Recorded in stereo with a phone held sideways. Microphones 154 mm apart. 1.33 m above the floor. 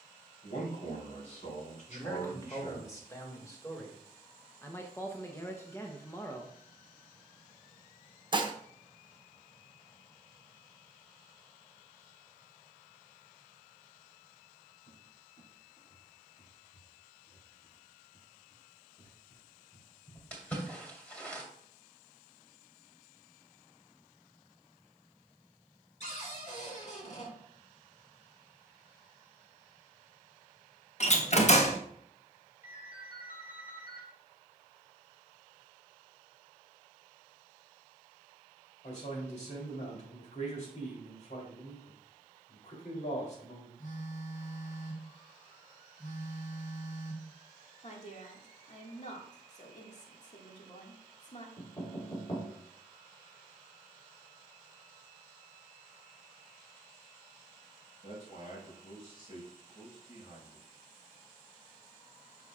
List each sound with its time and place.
0.4 s a man speaking: 50° left (ahead or behind), 4 m
1.9 s a man speaking: 20° left (ahead or behind), 2.5 m
4.6 s a man speaking: 15° left (ahead or behind), 0.9 m
8.3 s dishes clattering: 30° right (ahead or behind), 0.7 m
14.9 s a cupboard door: 25° left (ahead or behind), 4 m
20.3 s a splash: 10° left (ahead or behind), 2.0 m
26.0 s a cupboard door: 50° left (ahead or behind), 2 m
31.0 s a door slam: 45° left (ahead or behind), 0.9 m
32.6 s a ringtone: 65° left (ahead or behind), 3 m
38.8 s a man speaking: 50° left (ahead or behind), 3.5 m
43.8 s a phone buzzing: 55° left (ahead or behind), 2 m
47.8 s a woman speaking: 50° left (ahead or behind), 1.9 m
51.6 s knocking: 40° left (ahead or behind), 4 m
58.0 s a man speaking: 60° left (ahead or behind), 4.5 m